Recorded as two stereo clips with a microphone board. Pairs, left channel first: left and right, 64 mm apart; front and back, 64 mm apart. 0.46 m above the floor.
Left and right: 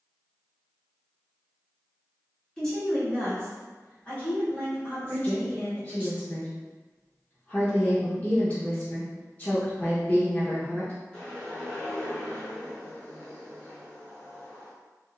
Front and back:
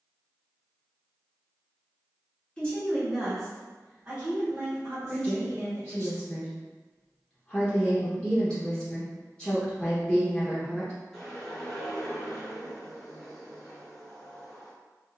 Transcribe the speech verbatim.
Continuing thus, I came at length opposite to Bridget, the inn. she whispered, hardly able even to whisper, choked by the beating of her heart.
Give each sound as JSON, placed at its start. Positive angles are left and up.
{"t": 2.6, "sound": "a woman speaking", "azimuth_deg": 35, "distance_m": 1.3}
{"t": 5.1, "sound": "a woman speaking", "azimuth_deg": 60, "distance_m": 0.9}
{"t": 11.1, "sound": "a whoosh", "azimuth_deg": 85, "distance_m": 1.3}